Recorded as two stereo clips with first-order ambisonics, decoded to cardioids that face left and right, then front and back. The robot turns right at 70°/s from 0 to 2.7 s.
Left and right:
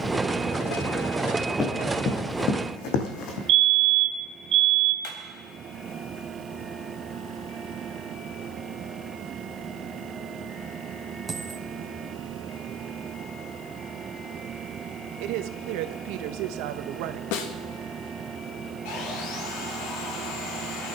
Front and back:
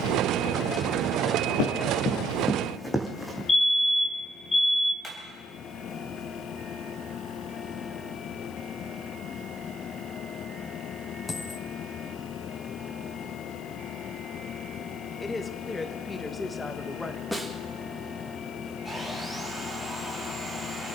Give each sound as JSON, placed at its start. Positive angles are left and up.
{"t": 1.6, "sound": "running footsteps", "azimuth_deg": 15, "distance_m": 3.5}
{"t": 3.5, "sound": "a fire alarm", "azimuth_deg": -75, "distance_m": 1.5}
{"t": 5.0, "sound": "hammering", "azimuth_deg": 75, "distance_m": 4.0}
{"t": 11.3, "sound": "a dropped coin", "azimuth_deg": -55, "distance_m": 1.1}
{"t": 15.2, "sound": "a woman speaking", "azimuth_deg": -80, "distance_m": 1.2}
{"t": 17.3, "sound": "a snare drum", "azimuth_deg": 90, "distance_m": 1.6}
{"t": 18.9, "sound": "sawing", "azimuth_deg": 85, "distance_m": 3.0}